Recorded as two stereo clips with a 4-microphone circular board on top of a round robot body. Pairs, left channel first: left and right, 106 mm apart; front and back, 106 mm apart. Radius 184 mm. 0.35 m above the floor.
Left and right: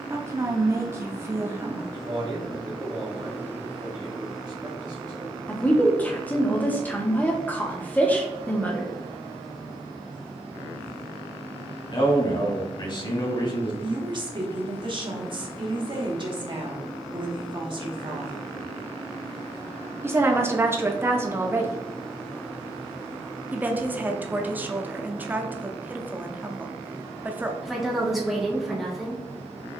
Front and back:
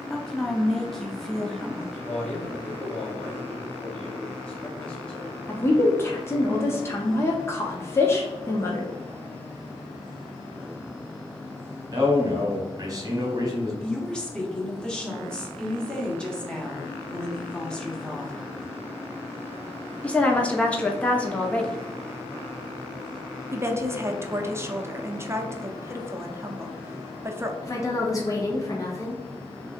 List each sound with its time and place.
0.1 s a woman speaking: 80° right, 1.0 m
1.9 s a man speaking: 75° right, 1.7 m
5.5 s a woman speaking: 30° left, 1.1 m
11.9 s a man speaking: 130° left, 1.7 m
13.8 s a woman speaking: 80° right, 1.5 m
20.0 s a woman speaking: 65° right, 1.0 m
23.5 s a woman speaking: 145° right, 0.9 m
27.6 s a woman speaking: 5° right, 1.1 m